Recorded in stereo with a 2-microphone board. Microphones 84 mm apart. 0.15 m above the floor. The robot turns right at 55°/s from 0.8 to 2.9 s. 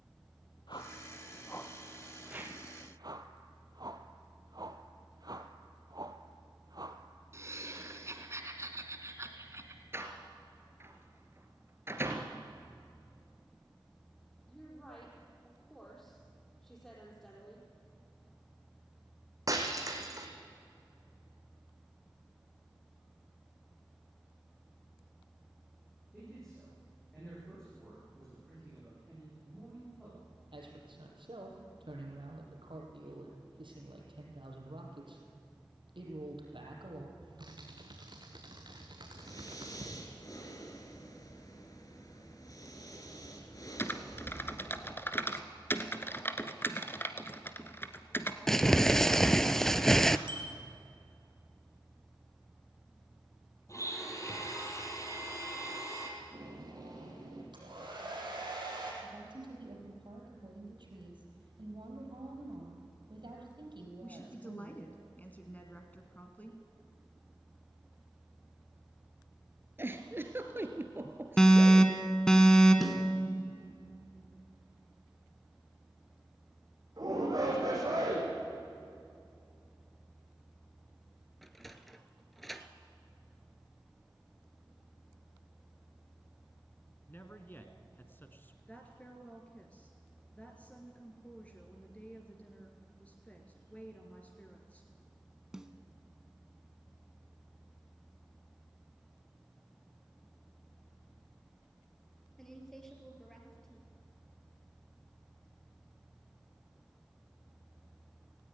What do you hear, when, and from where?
0.7 s a whoosh: 60° left (ahead or behind), 1.2 m; by 7.0 s 50° right (ahead or behind), 1.2 m
7.3 s laughter: 35° right (ahead or behind), 1.7 m
9.9 s a door slam: 30° right (ahead or behind), 1.8 m
14.5 s a woman speaking: 10° left (ahead or behind), 4.5 m
19.5 s breaking glass: 40° right (ahead or behind), 2.5 m
26.1 s a man speaking: 5° left (ahead or behind), 9 m
30.5 s a man speaking: 75° right (ahead or behind), 4.5 m
37.2 s typing on a keyboard: 60° right (ahead or behind), 3 m
39.2 s breathing: 45° left (ahead or behind), 2.5 m
43.8 s typing on a keyboard: 25° left (ahead or behind), 1.0 m
48.5 s crumpling: 5° left (ahead or behind), 0.6 m
50.3 s a bicycle bell: 65° right (ahead or behind), 2.5 m
53.7 s a blender: 35° left (ahead or behind), 3.5 m
56.2 s tape being pulled: 45° right (ahead or behind), 5.5 m
57.5 s a hair dryer: 60° right (ahead or behind), 6.5 m
59.0 s a woman speaking: 65° right (ahead or behind), 5 m
64.0 s a woman speaking: 20° left (ahead or behind), 1.5 m
69.8 s a giggle: 25° right (ahead or behind), 1.5 m
71.4 s an alarm: 10° left (ahead or behind), 1.2 m
72.8 s a snare drum: centre (ahead or behind), 2 m
77.0 s a shout: 45° right (ahead or behind), 6.5 m
81.4 s a sliding door: centre (ahead or behind), 1.0 m
87.1 s a man speaking: 25° left (ahead or behind), 1.6 m
88.7 s a woman speaking: 15° left (ahead or behind), 2 m
95.5 s a snare drum: 10° right (ahead or behind), 0.9 m
102.4 s a woman speaking: 5° left (ahead or behind), 3.5 m